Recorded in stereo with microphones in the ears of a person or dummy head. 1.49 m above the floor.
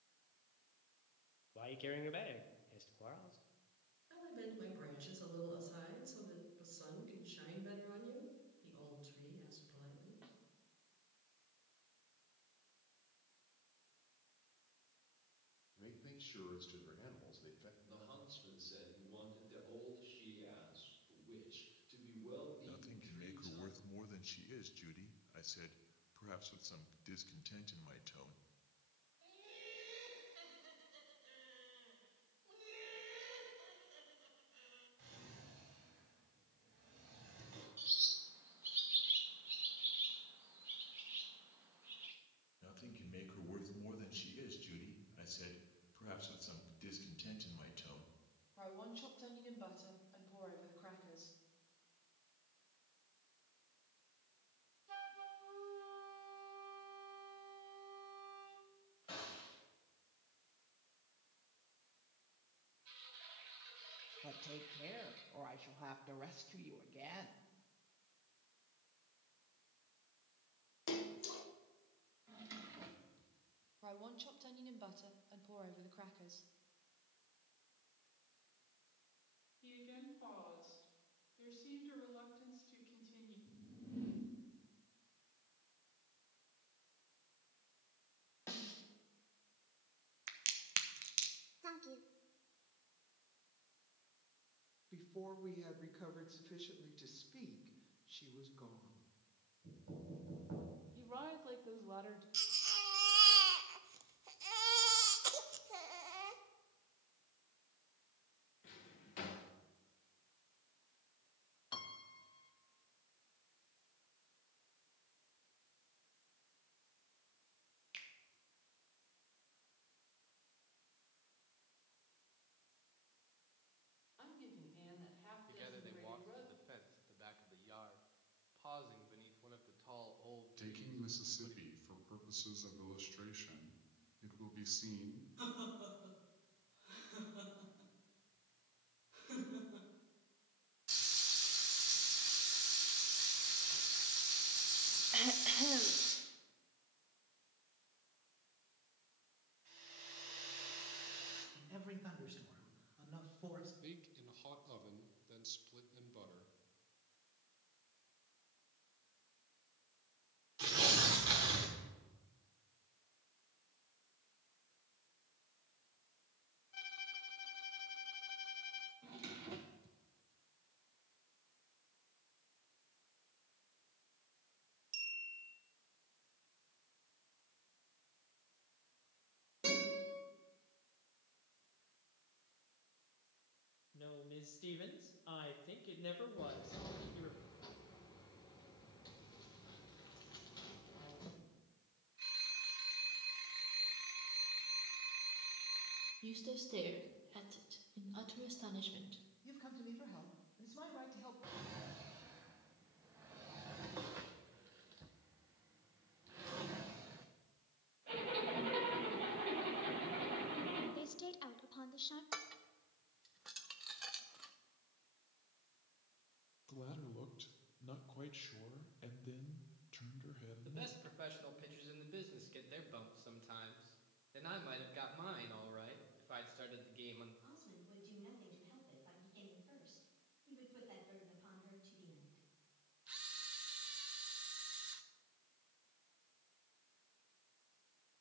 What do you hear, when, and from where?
1.6 s a man speaking: 40° left (ahead or behind), 0.7 m
4.1 s a woman speaking: 85° right, 5.5 m
10.2 s a snare drum: 5° right (ahead or behind), 1.3 m
15.8 s a man speaking: 25° left (ahead or behind), 1.3 m
17.8 s a man speaking: 25° right (ahead or behind), 4.5 m
22.7 s a man speaking: 65° left (ahead or behind), 0.6 m
29.2 s laughter: 75° right (ahead or behind), 2.5 m
35.0 s a drawer: 80° right, 4.5 m
37.8 s a bird: 15° right (ahead or behind), 1.0 m
42.6 s a man speaking: 45° left (ahead or behind), 1.6 m
48.6 s a woman speaking: 10° left (ahead or behind), 3 m
54.9 s a flute: 45° right (ahead or behind), 1.7 m
59.1 s a gunshot: 25° left (ahead or behind), 3 m
62.9 s typing on a keyboard: 75° right (ahead or behind), 6 m
64.2 s a woman speaking: 10° right (ahead or behind), 0.7 m
70.9 s a splash: 65° left (ahead or behind), 0.9 m
72.3 s a drawer: 15° right (ahead or behind), 1.1 m
73.8 s a woman speaking: 25° right (ahead or behind), 1.0 m
79.6 s a woman speaking: 60° left (ahead or behind), 3.5 m
83.5 s a whoosh: 10° left (ahead or behind), 2.5 m
88.5 s a snare drum: 15° left (ahead or behind), 1.4 m
90.3 s a crack: 50° right (ahead or behind), 0.8 m
91.6 s a woman speaking: 15° right (ahead or behind), 0.6 m
94.9 s a woman speaking: 5° right (ahead or behind), 1.6 m
99.6 s knocking: 70° right (ahead or behind), 6 m
101.0 s a woman speaking: 20° right (ahead or behind), 1.1 m
102.3 s a baby crying: 20° right (ahead or behind), 0.6 m
108.6 s a drawer: 35° left (ahead or behind), 0.7 m
111.7 s a piano: 25° left (ahead or behind), 0.6 m
117.9 s a finger snap: 5° right (ahead or behind), 1.3 m
124.2 s a woman speaking: 5° left (ahead or behind), 3.5 m
125.5 s a man speaking: 20° right (ahead or behind), 1.0 m
130.6 s a man speaking: 75° right (ahead or behind), 1.6 m
135.4 s laughter: 55° right (ahead or behind), 6 m
140.9 s frying: 65° right (ahead or behind), 6.5 m
145.1 s throat clearing: 5° right (ahead or behind), 0.6 m
149.7 s a hair dryer: 40° right (ahead or behind), 2.5 m
151.5 s a man speaking: 15° right (ahead or behind), 2 m
153.8 s a man speaking: 50° right (ahead or behind), 1.0 m
160.6 s tearing paper: 20° right (ahead or behind), 1.2 m
166.7 s a violin: 65° left (ahead or behind), 0.7 m
169.0 s a drawer: 15° right (ahead or behind), 0.6 m
174.9 s a clink: 70° right (ahead or behind), 1.9 m
179.6 s a guitar: 35° right (ahead or behind), 5 m
183.9 s a woman speaking: 75° left (ahead or behind), 0.8 m
186.4 s a cupboard door: 20° left (ahead or behind), 1.0 m
192.2 s a phone ringing: 25° right (ahead or behind), 1.4 m
196.2 s a woman speaking: 30° right (ahead or behind), 1.4 m
199.4 s a man speaking: 15° left (ahead or behind), 1.4 m
201.4 s a drawer: 15° right (ahead or behind), 0.6 m
208.1 s a zipper: 45° right (ahead or behind), 6.5 m
210.9 s a woman speaking: 25° left (ahead or behind), 0.7 m
212.3 s dishes clattering: 5° right (ahead or behind), 0.7 m
216.7 s a man speaking: 35° left (ahead or behind), 0.7 m
220.7 s a man speaking: 50° right (ahead or behind), 1.5 m
227.4 s a woman speaking: 25° right (ahead or behind), 5.5 m
233.1 s a camera shutter: 10° right (ahead or behind), 0.7 m